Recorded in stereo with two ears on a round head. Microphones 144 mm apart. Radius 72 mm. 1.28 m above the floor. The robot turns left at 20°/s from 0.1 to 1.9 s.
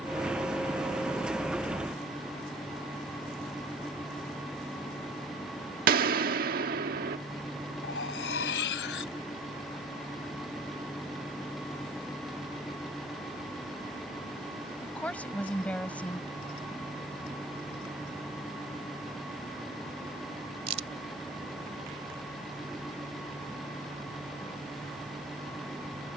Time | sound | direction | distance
5.9 | a gunshot | 60° right (ahead or behind) | ?
7.8 | cutlery clinking | 80° left | ?
14.8 | a woman speaking | 10° left (ahead or behind) | ?
20.7 | a crack | 40° right (ahead or behind) | ?